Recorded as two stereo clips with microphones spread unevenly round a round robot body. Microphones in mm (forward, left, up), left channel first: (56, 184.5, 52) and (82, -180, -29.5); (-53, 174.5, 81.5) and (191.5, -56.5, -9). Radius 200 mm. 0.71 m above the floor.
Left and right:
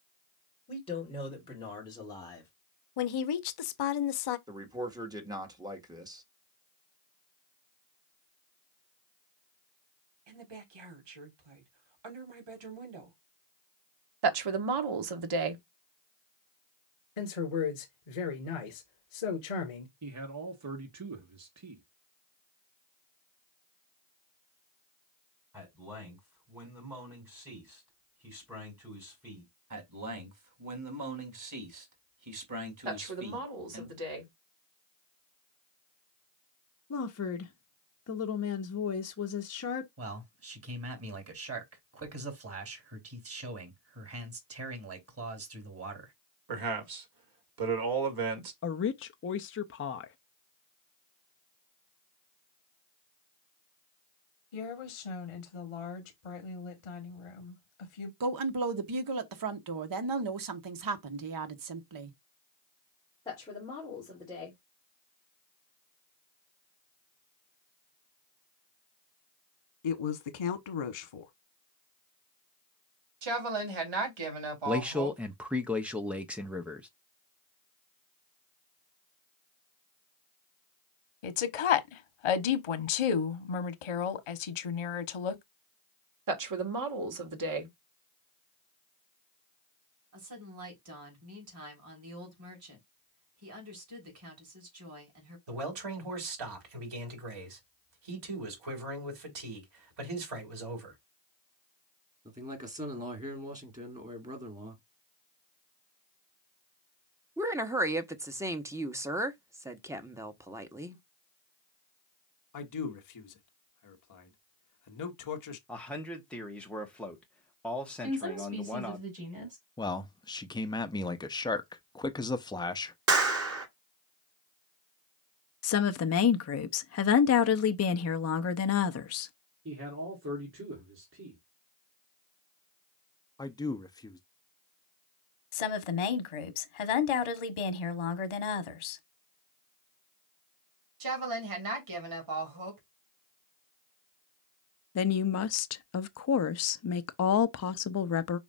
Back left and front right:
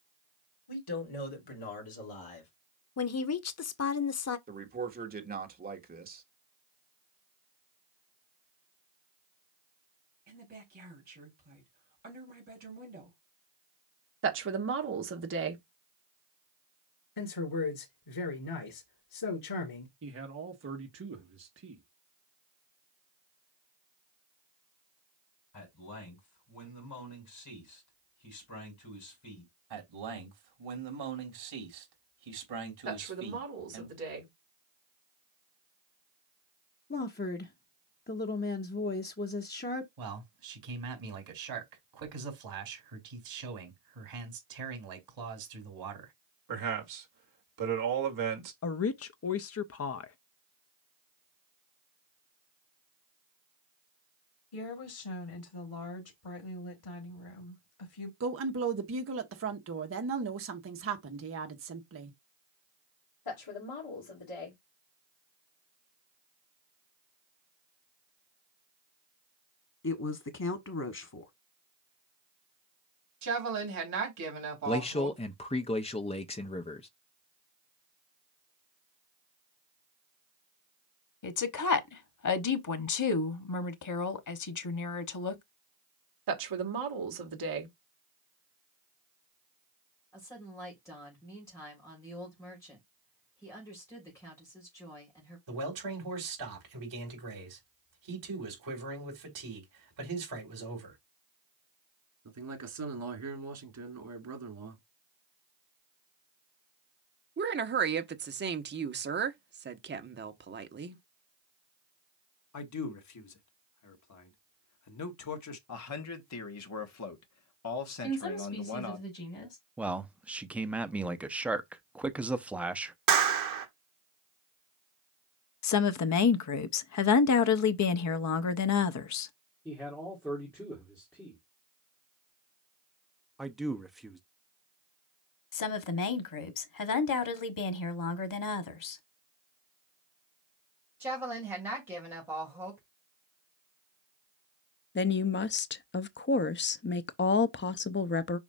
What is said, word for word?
We don't know that Bernard is alive. When he reached the spot in the sun... The reporter did not like this. In the backyard, she replied, under my bedroom window. Such were the models of the day. Hence her words, very nice, so charming. He had all thirty-two of his teeth. At length, when the moaning ceased, he sprang to his feet. At length, when the moaning ceased, he sprang to Such his feet. Such were the models and... of the day. Lawford. The little man's voice was as sharp. Well, she came at me like a shark, quick as a flash, her teeth showing, her hands tearing like claws through the water. Perhaps, but at all events... A rich oyster pie. Pierre was shown into the large, brightly lit dining room. A few... Go and blow the bugle at the front door, then they'll know something's happened, he added simply. Such were the models of the day. It was the Count de Rochefort. Chauvelin had not given up all glacial hope. And pre-glacial lakes and rivers. It's a cut. A deep one, too, murmured Carol as he drew nearer to look. Such were the models of the day. A sudden light dawned, meantime, on the old merchant. He understood the Countess's joy and her... The well-trained horse stopped and began to graze. He, too, was quivering with fatigue, but his fright was over. Nothing like a son-in-law here in Washington, or a brother-in-law. We're in a hurry if it's the same to you, sir, said Captain Bell politely. I do refuse it, I replied. And no tortures... A hundred theories were afloat, all centering on the one... In some species of the genus. Well, she came at me like a shark, quick as a flash. Some of the main groups have undoubtedly been here longer than others. He had all thirty-two of his teeth. I do refuse. Some of the main groups have undoubtedly been here longer than others. Chauvelin had not given up all hope. Then you must, of course, make all possible repar...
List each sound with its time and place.
0.7 s a man speaking: 175° left, 3 m; by 2.5 s 175° right, 2 m
3.0 s a woman speaking: 85° left, 1.0 m
4.5 s a man speaking: 30° right, 1.4 m
10.3 s a woman speaking: 110° right, 3.5 m
14.2 s a woman speaking: 90° right, 1.2 m
17.2 s a man speaking: 110° left, 2.5 m
20.0 s a man speaking: 75° right, 1.2 m
25.5 s a man speaking: 170° right, 5 m
29.7 s a man speaking: 45° right, 3.5 m
32.9 s a woman speaking: 95° right, 5 m
36.9 s a woman speaking: 75° left, 1.0 m
40.0 s a man speaking: 40° right, 3 m
46.5 s a man speaking: 70° right, 2.5 m
48.6 s a woman speaking: 130° left, 0.5 m
54.5 s a woman speaking: 110° left, 1.6 m
58.2 s a woman speaking: 85° right, 1.2 m
63.2 s a woman speaking: straight behind, 2.5 m
69.8 s a woman speaking: 85° left, 1.3 m
73.2 s a woman speaking: 90° right, 3.5 m
74.7 s a man speaking: 140° right, 0.6 m
81.2 s a woman speaking: 95° left, 1.3 m
86.3 s a woman speaking: 55° right, 1.8 m
90.1 s a woman speaking: 135° right, 3.5 m
95.5 s a man speaking: 75° right, 4.5 m
102.2 s a man speaking: 25° right, 2 m
107.4 s a woman speaking: 20° right, 0.9 m
112.5 s a man speaking: 115° left, 1.2 m
115.7 s a man speaking: 170° right, 1.1 m
118.0 s a woman speaking: 155° right, 4.5 m
119.8 s a man speaking: straight ahead, 0.7 m
123.1 s a clap: 40° right, 1.8 m
125.6 s a woman speaking: 130° left, 0.7 m
129.7 s a man speaking: 130° right, 2 m
133.4 s a man speaking: 5° right, 0.6 m
135.5 s a woman speaking: 100° left, 1.4 m
141.0 s a woman speaking: 125° right, 2.5 m
144.9 s a woman speaking: 80° left, 0.6 m